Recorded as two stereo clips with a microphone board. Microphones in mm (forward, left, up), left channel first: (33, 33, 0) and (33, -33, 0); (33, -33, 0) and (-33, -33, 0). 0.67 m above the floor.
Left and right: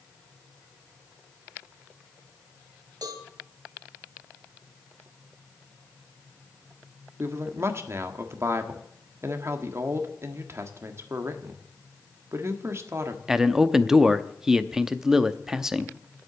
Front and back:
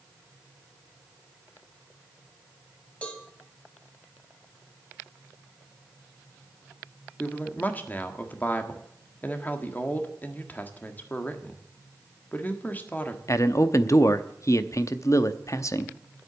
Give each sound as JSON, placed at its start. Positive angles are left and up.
{"t": 3.0, "sound": "a cowbell", "azimuth_deg": -70, "distance_m": 2.0}
{"t": 7.2, "sound": "a man speaking", "azimuth_deg": -55, "distance_m": 1.5}
{"t": 13.3, "sound": "a man speaking", "azimuth_deg": -10, "distance_m": 0.7}